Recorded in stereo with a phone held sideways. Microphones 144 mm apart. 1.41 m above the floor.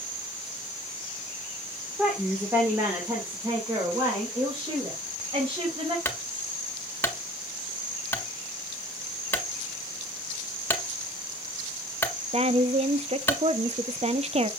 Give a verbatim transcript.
Threatens if any man attempts to take her away, he'll shoot her, and shoot the man. That is in strict accordance with the Spanish character.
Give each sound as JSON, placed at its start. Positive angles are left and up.
{"t": 2.0, "sound": "a woman speaking", "side_deg": -10, "distance_m": 2.0}
{"t": 6.0, "sound": "a clunk", "side_deg": 15, "distance_m": 1.5}
{"t": 12.3, "sound": "a woman speaking", "side_deg": -45, "distance_m": 0.6}